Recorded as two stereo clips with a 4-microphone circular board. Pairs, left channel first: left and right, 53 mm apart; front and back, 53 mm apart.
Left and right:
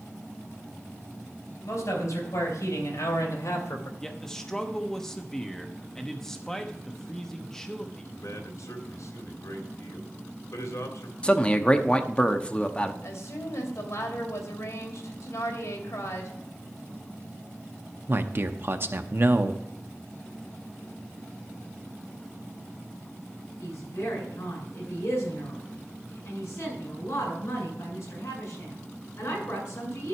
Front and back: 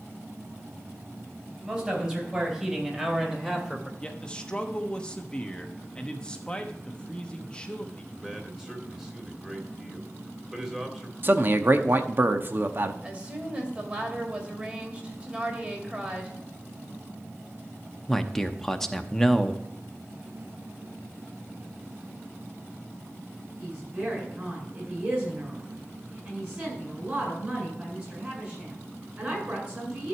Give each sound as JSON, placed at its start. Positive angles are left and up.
{"t": 1.6, "sound": "a man speaking", "azimuth_deg": 110, "distance_m": 4.5}
{"t": 4.0, "sound": "a man speaking", "azimuth_deg": 25, "distance_m": 1.0}
{"t": 8.1, "sound": "a man speaking", "azimuth_deg": 100, "distance_m": 2.5}
{"t": 11.2, "sound": "a man speaking", "azimuth_deg": 150, "distance_m": 0.9}
{"t": 13.0, "sound": "a woman speaking", "azimuth_deg": 110, "distance_m": 2.5}
{"t": 18.1, "sound": "a man speaking", "azimuth_deg": -85, "distance_m": 0.8}
{"t": 23.6, "sound": "a woman speaking", "azimuth_deg": 120, "distance_m": 7.0}